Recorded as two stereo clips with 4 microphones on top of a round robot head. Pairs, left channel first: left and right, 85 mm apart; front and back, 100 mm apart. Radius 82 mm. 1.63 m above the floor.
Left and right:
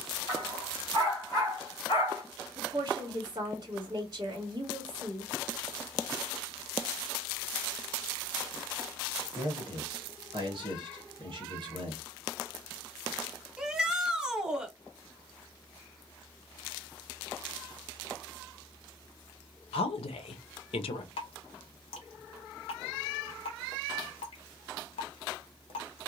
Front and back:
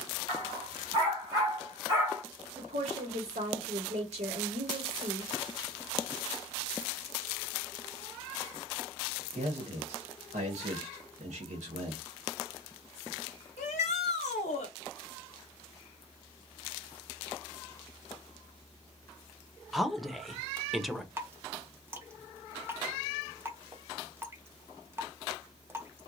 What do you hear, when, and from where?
0.3 s a dog barking: 170° left, 2.0 m; by 2.2 s 130° left, 1.6 m
2.6 s a woman speaking: 155° right, 0.9 m
9.3 s a man speaking: 150° right, 1.1 m
13.6 s a shout: 10° right, 0.9 m
19.7 s a woman speaking: 90° left, 0.6 m
21.2 s dripping: 115° left, 0.8 m